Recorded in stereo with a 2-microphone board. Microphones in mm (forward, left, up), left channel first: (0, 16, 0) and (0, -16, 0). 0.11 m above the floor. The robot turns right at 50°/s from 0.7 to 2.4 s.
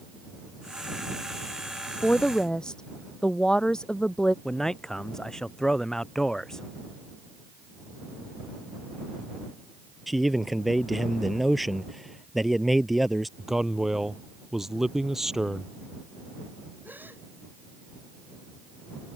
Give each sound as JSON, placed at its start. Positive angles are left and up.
{"t": 2.0, "sound": "a woman speaking", "side_deg": 40}
{"t": 4.5, "sound": "a man speaking", "side_deg": 15}
{"t": 10.1, "sound": "a man speaking", "side_deg": 0}
{"t": 13.4, "sound": "a man speaking", "side_deg": -10}
{"t": 16.8, "sound": "a gasp", "side_deg": -85}